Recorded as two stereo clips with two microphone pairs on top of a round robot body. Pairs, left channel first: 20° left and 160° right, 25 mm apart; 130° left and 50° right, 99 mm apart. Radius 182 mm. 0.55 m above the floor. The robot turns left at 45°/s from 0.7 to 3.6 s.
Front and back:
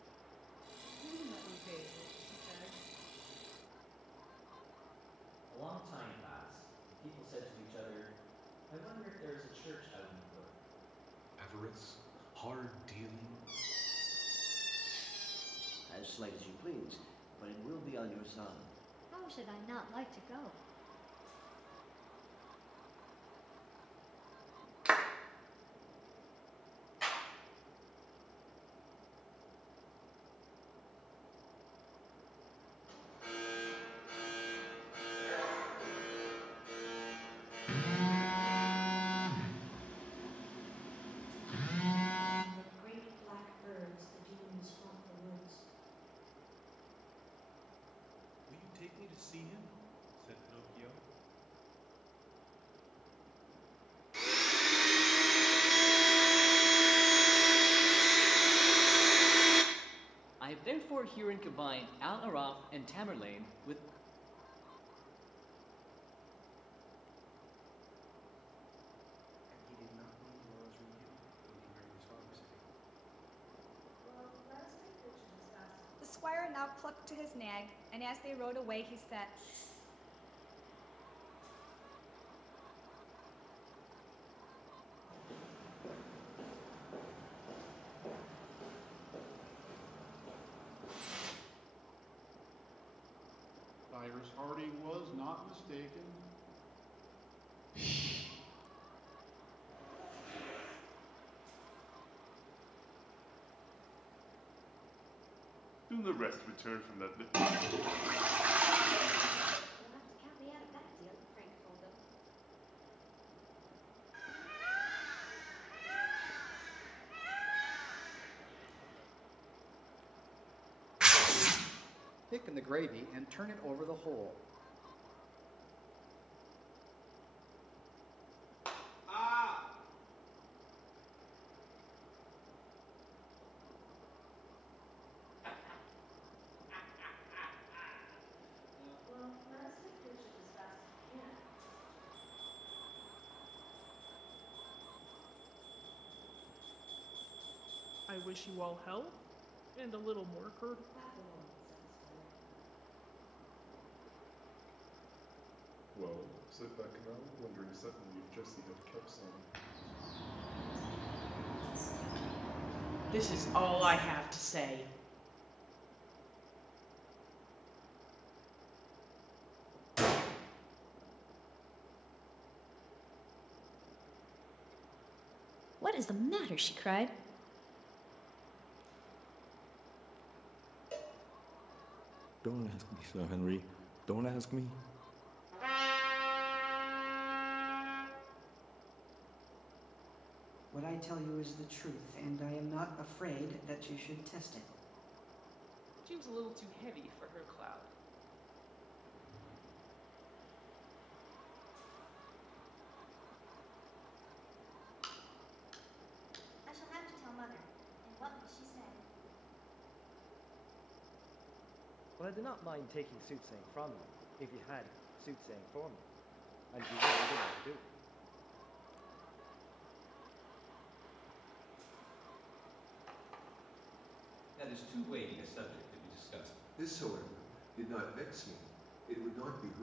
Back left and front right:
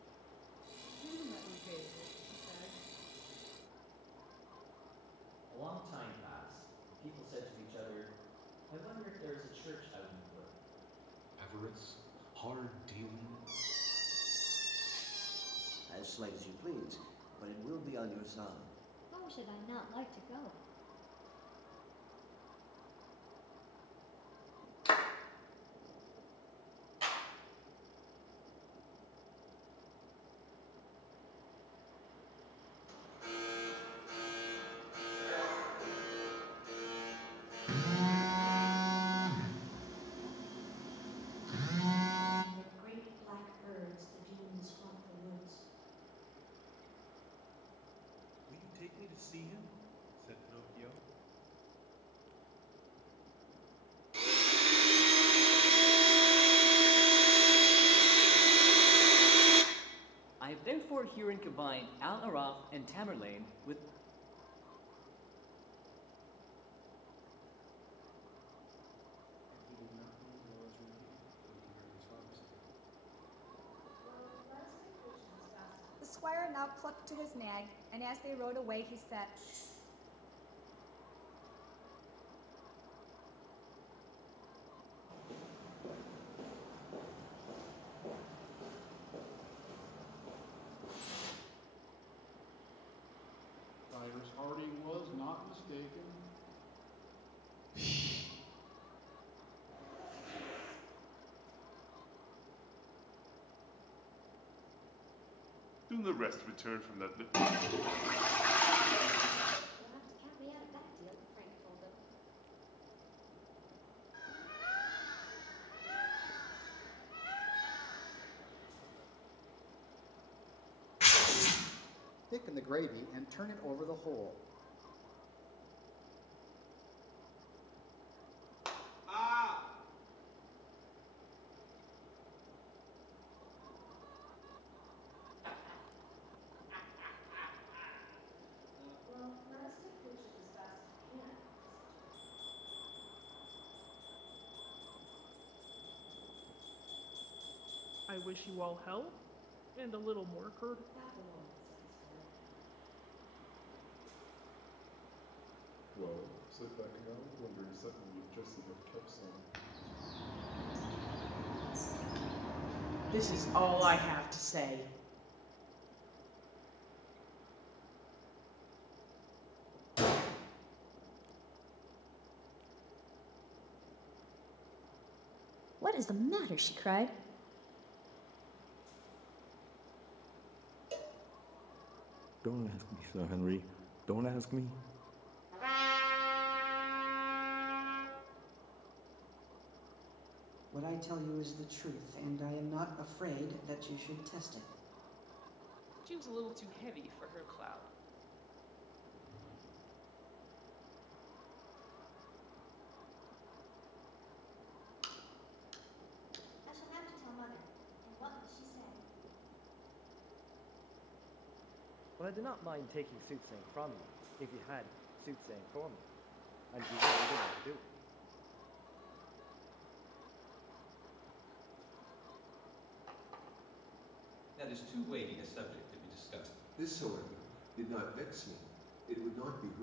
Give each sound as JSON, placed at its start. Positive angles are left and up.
{"t": 1.0, "sound": "a woman speaking", "azimuth_deg": -145, "distance_m": 1.4}
{"t": 5.5, "sound": "a man speaking", "azimuth_deg": -35, "distance_m": 3.0}
{"t": 11.4, "sound": "a man speaking", "azimuth_deg": -70, "distance_m": 1.8}
{"t": 13.5, "sound": "a squeak", "azimuth_deg": 15, "distance_m": 0.9}
{"t": 15.9, "sound": "a man speaking", "azimuth_deg": 0, "distance_m": 1.6}
{"t": 19.1, "sound": "a woman speaking", "azimuth_deg": 115, "distance_m": 1.1}
{"t": 24.9, "sound": "a clap", "azimuth_deg": 160, "distance_m": 1.5}
{"t": 27.0, "sound": "a clap", "azimuth_deg": -60, "distance_m": 4.5}
{"t": 32.9, "sound": "an alarm", "azimuth_deg": 5, "distance_m": 3.5}
{"t": 37.7, "sound": "a phone buzzing", "azimuth_deg": 0, "distance_m": 1.1}
{"t": 42.5, "sound": "a woman speaking", "azimuth_deg": 10, "distance_m": 6.5}
{"t": 48.5, "sound": "a man speaking", "azimuth_deg": -115, "distance_m": 1.8}
{"t": 54.1, "sound": "a blender", "azimuth_deg": -70, "distance_m": 0.9}
{"t": 60.4, "sound": "a man speaking", "azimuth_deg": 60, "distance_m": 1.1}
{"t": 69.5, "sound": "a man speaking", "azimuth_deg": 100, "distance_m": 3.5}
{"t": 74.0, "sound": "a woman speaking", "azimuth_deg": -45, "distance_m": 3.5}
{"t": 76.0, "sound": "a woman speaking", "azimuth_deg": -55, "distance_m": 1.0}
{"t": 79.4, "sound": "keys jangling", "azimuth_deg": -10, "distance_m": 8.0}
{"t": 85.1, "sound": "footsteps", "azimuth_deg": -25, "distance_m": 6.0}
{"t": 90.9, "sound": "dripping", "azimuth_deg": 145, "distance_m": 1.9}
{"t": 93.9, "sound": "a man speaking", "azimuth_deg": 140, "distance_m": 1.8}
{"t": 97.7, "sound": "breathing", "azimuth_deg": 5, "distance_m": 8.0}
{"t": 99.7, "sound": "a zipper", "azimuth_deg": 30, "distance_m": 3.0}
{"t": 105.9, "sound": "a man speaking", "azimuth_deg": 25, "distance_m": 1.4}
{"t": 107.3, "sound": "a toilet flushing", "azimuth_deg": -155, "distance_m": 1.0}
{"t": 109.8, "sound": "a woman speaking", "azimuth_deg": -5, "distance_m": 2.5}
{"t": 114.1, "sound": "a bird", "azimuth_deg": 115, "distance_m": 0.9}
{"t": 121.0, "sound": "tearing paper", "azimuth_deg": 135, "distance_m": 0.7}
{"t": 122.3, "sound": "a man speaking", "azimuth_deg": 175, "distance_m": 0.9}
{"t": 128.7, "sound": "a scream", "azimuth_deg": 30, "distance_m": 3.0}
{"t": 135.4, "sound": "laughter", "azimuth_deg": -10, "distance_m": 3.0}
{"t": 139.1, "sound": "a woman speaking", "azimuth_deg": -15, "distance_m": 4.5}
{"t": 142.1, "sound": "a bell", "azimuth_deg": -10, "distance_m": 8.0}
{"t": 148.1, "sound": "a woman speaking", "azimuth_deg": -95, "distance_m": 0.7}
{"t": 150.9, "sound": "a woman speaking", "azimuth_deg": -30, "distance_m": 3.5}
{"t": 155.9, "sound": "a man speaking", "azimuth_deg": 115, "distance_m": 3.0}
{"t": 159.5, "sound": "a bird", "azimuth_deg": 40, "distance_m": 2.0}
{"t": 163.1, "sound": "a woman speaking", "azimuth_deg": -85, "distance_m": 1.6}
{"t": 170.0, "sound": "a gunshot", "azimuth_deg": 95, "distance_m": 2.0}
{"t": 175.8, "sound": "a woman speaking", "azimuth_deg": -85, "distance_m": 0.7}
{"t": 180.9, "sound": "a cowbell", "azimuth_deg": -30, "distance_m": 0.9}
{"t": 182.4, "sound": "a man speaking", "azimuth_deg": -80, "distance_m": 0.7}
{"t": 185.5, "sound": "a trumpet", "azimuth_deg": -105, "distance_m": 2.5}
{"t": 190.7, "sound": "a man speaking", "azimuth_deg": -15, "distance_m": 1.6}
{"t": 196.1, "sound": "a woman speaking", "azimuth_deg": -135, "distance_m": 1.3}
{"t": 199.0, "sound": "a whoosh", "azimuth_deg": 50, "distance_m": 6.5}
{"t": 205.0, "sound": "a crack", "azimuth_deg": -45, "distance_m": 0.8}
{"t": 206.7, "sound": "a woman speaking", "azimuth_deg": 115, "distance_m": 4.0}
{"t": 212.2, "sound": "a man speaking", "azimuth_deg": 5, "distance_m": 0.7}
{"t": 216.8, "sound": "a splash", "azimuth_deg": 10, "distance_m": 5.5}
{"t": 223.1, "sound": "a running tap", "azimuth_deg": -90, "distance_m": 1.6}
{"t": 224.6, "sound": "a man speaking", "azimuth_deg": 45, "distance_m": 4.5}
{"t": 226.8, "sound": "a man speaking", "azimuth_deg": -55, "distance_m": 4.5}